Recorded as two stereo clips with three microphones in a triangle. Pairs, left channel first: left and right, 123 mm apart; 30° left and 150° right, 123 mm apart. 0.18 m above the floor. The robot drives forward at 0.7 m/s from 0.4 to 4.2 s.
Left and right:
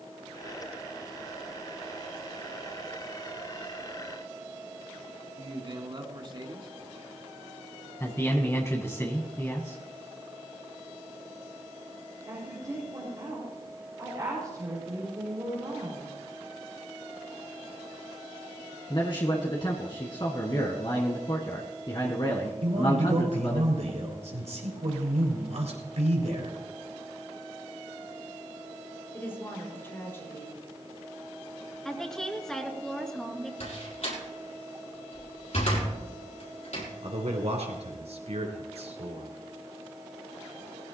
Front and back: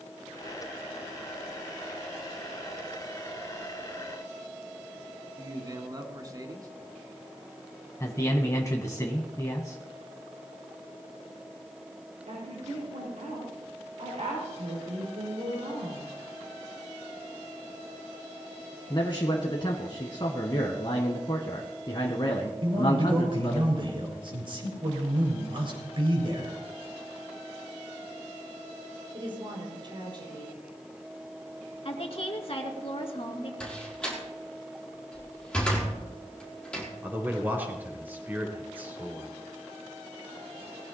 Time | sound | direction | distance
5.4 | a man speaking | 110° right | 2 m
8.0 | a man speaking | 50° left | 1.3 m
12.3 | a woman speaking | 150° right | 6.5 m
18.9 | a man speaking | 60° left | 1.4 m
22.6 | a man speaking | 110° right | 4.5 m
29.1 | a woman speaking | 160° left | 5 m
31.9 | a woman speaking | 5° left | 2 m
33.6 | a door slam | 110° left | 4.5 m
37.0 | a man speaking | 80° right | 4 m